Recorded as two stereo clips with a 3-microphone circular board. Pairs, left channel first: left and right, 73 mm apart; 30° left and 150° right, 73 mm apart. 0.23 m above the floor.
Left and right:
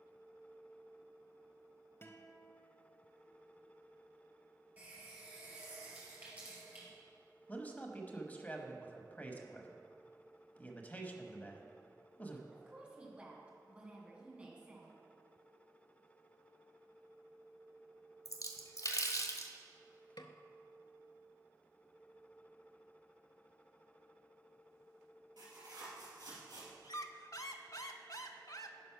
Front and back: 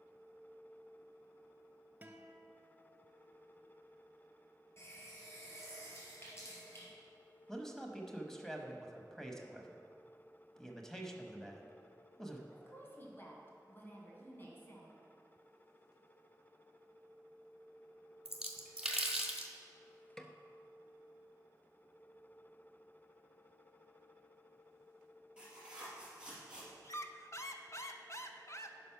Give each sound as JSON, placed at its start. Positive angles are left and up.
{"t": 2.0, "sound": "a guitar", "azimuth_deg": 145, "distance_m": 0.9}
{"t": 4.8, "sound": "a running tap", "azimuth_deg": -20, "distance_m": 3.0}
{"t": 7.5, "sound": "a man speaking", "azimuth_deg": 100, "distance_m": 1.0}
{"t": 12.5, "sound": "a woman speaking", "azimuth_deg": -20, "distance_m": 2.0}
{"t": 18.2, "sound": "a splash", "azimuth_deg": 125, "distance_m": 1.2}
{"t": 20.2, "sound": "a snare drum", "azimuth_deg": 110, "distance_m": 0.7}
{"t": 25.4, "sound": "tearing paper", "azimuth_deg": -75, "distance_m": 3.0}
{"t": 26.8, "sound": "a squeak", "azimuth_deg": 65, "distance_m": 0.5}